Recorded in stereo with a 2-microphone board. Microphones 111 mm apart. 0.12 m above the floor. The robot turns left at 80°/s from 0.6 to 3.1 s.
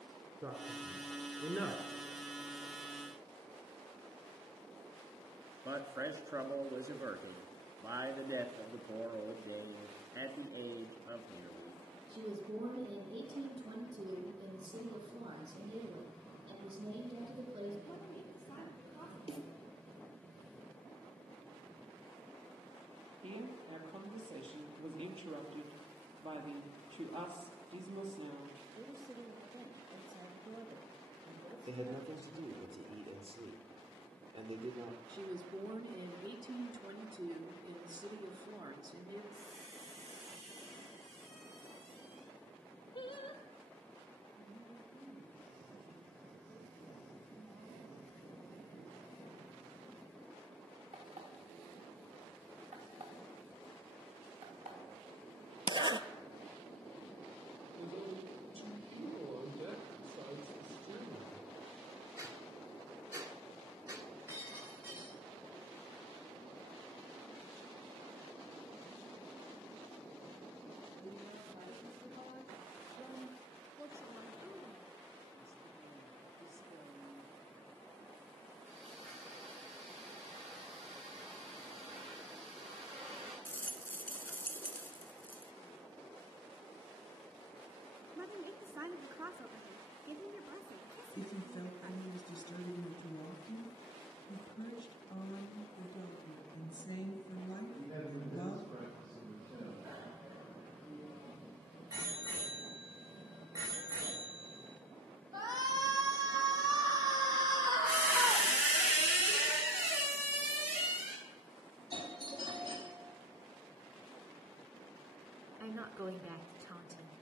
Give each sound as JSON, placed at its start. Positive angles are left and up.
{"t": 0.4, "sound": "a man speaking", "side_deg": -20, "distance_m": 1.7}
{"t": 5.7, "sound": "a man speaking", "side_deg": -25, "distance_m": 1.3}
{"t": 12.1, "sound": "a woman speaking", "side_deg": -50, "distance_m": 5.0}
{"t": 17.9, "sound": "a woman speaking", "side_deg": 20, "distance_m": 3.0}
{"t": 19.3, "sound": "a snare drum", "side_deg": -55, "distance_m": 2.5}
{"t": 23.2, "sound": "a woman speaking", "side_deg": -60, "distance_m": 3.0}
{"t": 28.8, "sound": "a woman speaking", "side_deg": -35, "distance_m": 3.0}
{"t": 31.7, "sound": "a man speaking", "side_deg": -55, "distance_m": 2.5}
{"t": 35.1, "sound": "a woman speaking", "side_deg": -40, "distance_m": 2.0}
{"t": 39.3, "sound": "a squeak", "side_deg": -75, "distance_m": 6.0}
{"t": 43.0, "sound": "singing", "side_deg": 45, "distance_m": 1.0}
{"t": 44.4, "sound": "a woman speaking", "side_deg": -15, "distance_m": 5.0}
{"t": 50.9, "sound": "an alarm clock", "side_deg": -80, "distance_m": 5.5}
{"t": 55.7, "sound": "a zipper", "side_deg": -45, "distance_m": 0.8}
{"t": 57.8, "sound": "a woman speaking", "side_deg": -55, "distance_m": 3.5}
{"t": 62.2, "sound": "a whoosh", "side_deg": -30, "distance_m": 1.9}
{"t": 64.3, "sound": "breaking glass", "side_deg": -20, "distance_m": 10.0}
{"t": 71.0, "sound": "a woman speaking", "side_deg": -50, "distance_m": 8.0}
{"t": 72.9, "sound": "a woman speaking", "side_deg": -25, "distance_m": 1.6}
{"t": 78.6, "sound": "sawing", "side_deg": -75, "distance_m": 8.5}
{"t": 83.5, "sound": "a rattle", "side_deg": 15, "distance_m": 0.8}
{"t": 88.2, "sound": "a woman speaking", "side_deg": -25, "distance_m": 1.2}
{"t": 91.1, "sound": "a woman speaking", "side_deg": 40, "distance_m": 2.0}
{"t": 97.8, "sound": "a man speaking", "side_deg": -35, "distance_m": 6.5}
{"t": 99.8, "sound": "a bicycle bell", "side_deg": -30, "distance_m": 9.5}
{"t": 105.3, "sound": "a shout", "side_deg": -35, "distance_m": 4.5}
{"t": 107.8, "sound": "a squeak", "side_deg": -15, "distance_m": 8.5}
{"t": 111.9, "sound": "a doorbell", "side_deg": -50, "distance_m": 3.0}
{"t": 115.6, "sound": "a woman speaking", "side_deg": -20, "distance_m": 1.1}